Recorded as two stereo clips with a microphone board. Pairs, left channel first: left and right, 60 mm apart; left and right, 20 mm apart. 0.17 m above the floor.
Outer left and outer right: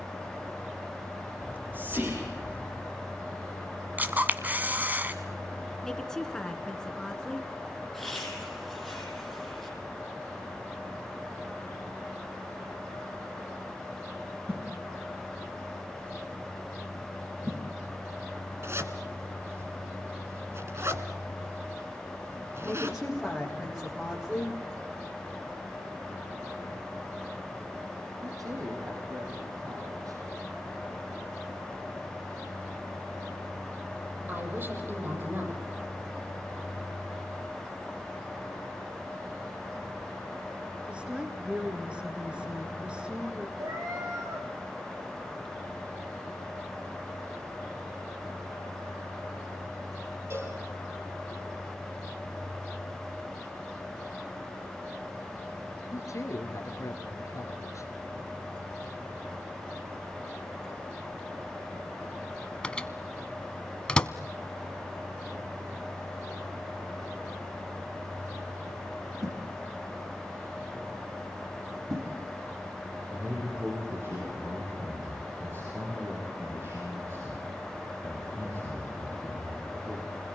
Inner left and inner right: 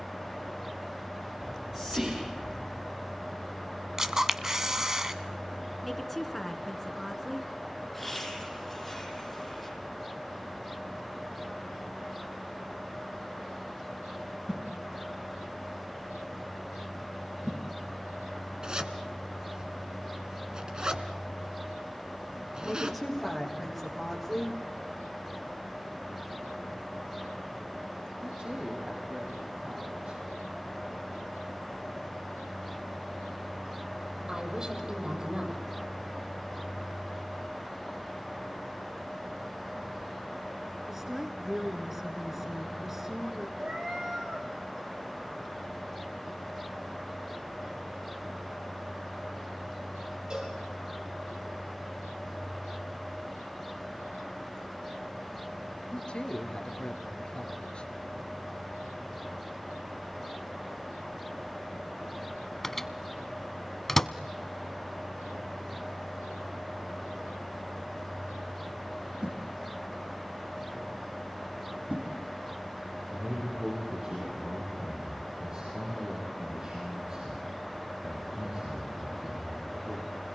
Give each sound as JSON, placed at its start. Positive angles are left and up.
{"t": 1.4, "sound": "whispering", "side_deg": -35, "distance_m": 6.0}
{"t": 4.0, "sound": "a camera shutter", "side_deg": -30, "distance_m": 1.3}
{"t": 5.8, "sound": "a woman speaking", "side_deg": 10, "distance_m": 2.0}
{"t": 7.9, "sound": "laughter", "side_deg": 5, "distance_m": 6.5}
{"t": 14.5, "sound": "a whoosh", "side_deg": -40, "distance_m": 4.5}
{"t": 18.6, "sound": "a zipper", "side_deg": -50, "distance_m": 1.6}
{"t": 22.6, "sound": "a woman speaking", "side_deg": -5, "distance_m": 7.0}
{"t": 28.2, "sound": "a woman speaking", "side_deg": -80, "distance_m": 5.5}
{"t": 34.3, "sound": "a woman speaking", "side_deg": -40, "distance_m": 7.0}
{"t": 40.9, "sound": "a woman speaking", "side_deg": -20, "distance_m": 2.5}
{"t": 43.6, "sound": "a cat meowing", "side_deg": -80, "distance_m": 6.0}
{"t": 50.3, "sound": "a cowbell", "side_deg": -45, "distance_m": 5.0}
{"t": 55.9, "sound": "a woman speaking", "side_deg": 60, "distance_m": 3.0}
{"t": 62.6, "sound": "a microwave", "side_deg": 15, "distance_m": 0.9}
{"t": 69.2, "sound": "a whoosh", "side_deg": -80, "distance_m": 7.5}
{"t": 73.1, "sound": "a man speaking", "side_deg": -45, "distance_m": 7.0}